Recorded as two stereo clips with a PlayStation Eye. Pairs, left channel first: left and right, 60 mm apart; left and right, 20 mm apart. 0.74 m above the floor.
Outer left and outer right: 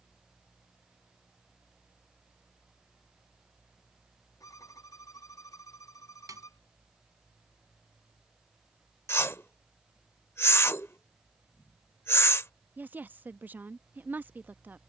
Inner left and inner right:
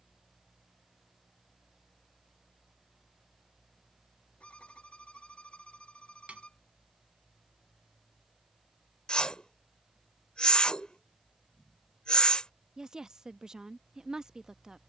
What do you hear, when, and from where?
4.4 s a violin: 70° left (ahead or behind)
6.3 s a snare drum: 85° right
9.1 s a whoosh: 45° left (ahead or behind)
12.8 s a woman speaking: 30° right (ahead or behind)